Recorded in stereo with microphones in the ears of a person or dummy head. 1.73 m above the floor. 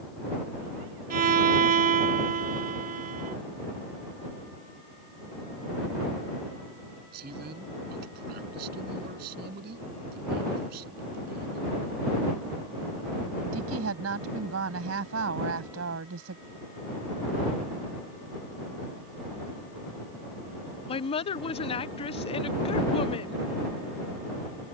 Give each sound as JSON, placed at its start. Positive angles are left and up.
{"t": 1.1, "sound": "a violin", "side_deg": -45}
{"t": 7.1, "sound": "a man speaking", "side_deg": -60}
{"t": 13.5, "sound": "a woman speaking", "side_deg": -85}
{"t": 20.9, "sound": "a woman speaking", "side_deg": 35}